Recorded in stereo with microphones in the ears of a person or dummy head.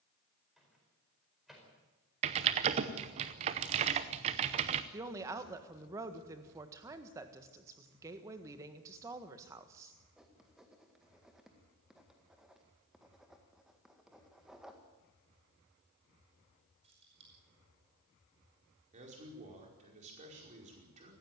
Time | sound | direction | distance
0.6 | a microwave | centre (ahead or behind) | 4.5 m
2.2 | typing on a keyboard | 35° right (ahead or behind) | 1.0 m
4.9 | a woman speaking | 15° right (ahead or behind) | 1.6 m
10.2 | writing | centre (ahead or behind) | 1.9 m
16.8 | keys jangling | 30° right (ahead or behind) | 5 m
18.9 | a man speaking | 40° right (ahead or behind) | 5 m